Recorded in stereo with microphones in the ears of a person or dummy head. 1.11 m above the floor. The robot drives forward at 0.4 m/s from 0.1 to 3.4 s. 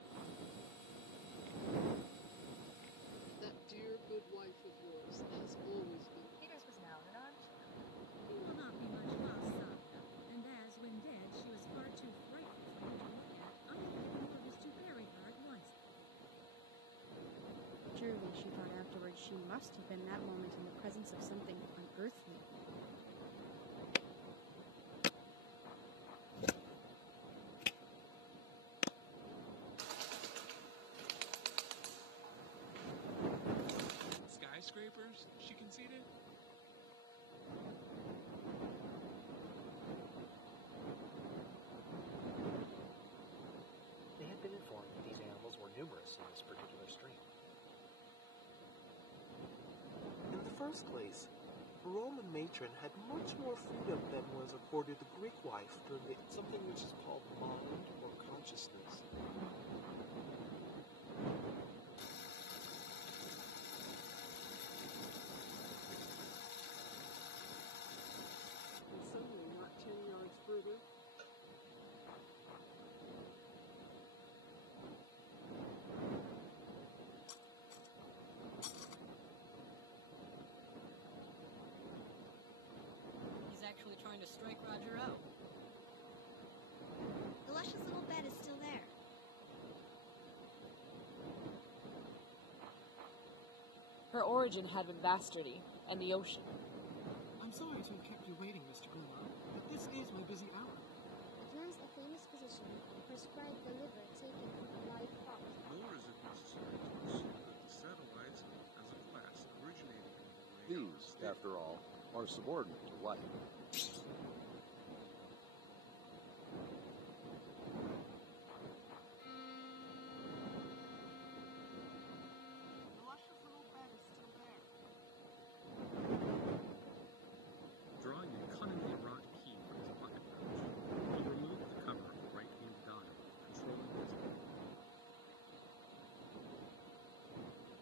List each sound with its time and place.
3.4 s a woman speaking: 55° left (ahead or behind)
6.4 s a woman speaking: 15° left (ahead or behind)
8.3 s a woman speaking: 75° left (ahead or behind)
18.0 s a woman speaking: 65° right (ahead or behind)
23.9 s a clap: 55° left (ahead or behind)
29.8 s a bird: 60° right (ahead or behind)
34.3 s a man speaking: 55° right (ahead or behind)
44.2 s a man speaking: 5° left (ahead or behind)
50.3 s a woman speaking: 15° left (ahead or behind)
56.3 s a man speaking: 45° left (ahead or behind)
59.1 s a splash: 25° left (ahead or behind)
62.0 s boiling: 60° left (ahead or behind)
68.9 s a woman speaking: 90° left
71.2 s a cowbell: 40° right (ahead or behind)
77.3 s cutlery clinking: 70° left (ahead or behind)
83.5 s a man speaking: 60° right (ahead or behind)
87.5 s a woman speaking: 50° left (ahead or behind)
94.1 s a woman speaking: 25° left (ahead or behind)
97.4 s a man speaking: 35° left (ahead or behind)
101.4 s a woman speaking: 20° left (ahead or behind)
105.7 s a man speaking: 60° right (ahead or behind)
110.7 s a man speaking: 20° right (ahead or behind)
113.7 s a clunk: 55° left (ahead or behind)
119.2 s a violin: 60° left (ahead or behind)
123.0 s a woman speaking: centre (ahead or behind)
128.0 s a man speaking: 70° left (ahead or behind)